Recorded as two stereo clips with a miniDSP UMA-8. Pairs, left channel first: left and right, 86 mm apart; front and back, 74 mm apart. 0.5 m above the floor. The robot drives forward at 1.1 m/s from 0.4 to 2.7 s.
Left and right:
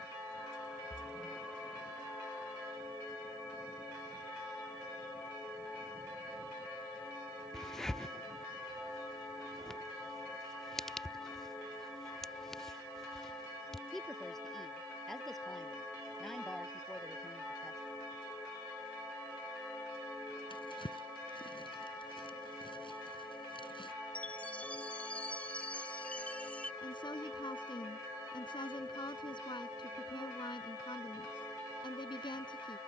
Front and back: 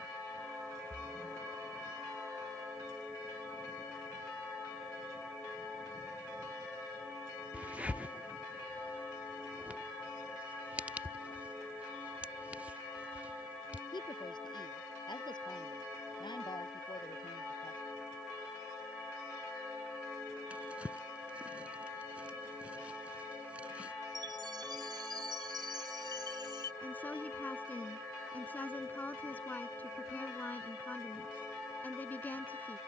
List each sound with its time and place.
0.9 s a splash: 115° left; by 1.4 s 145° left
7.5 s a crack: 165° left
13.9 s a woman speaking: 5° left
20.5 s a drawer: 105° left
24.1 s a chime: 165° left
26.8 s a woman speaking: 65° left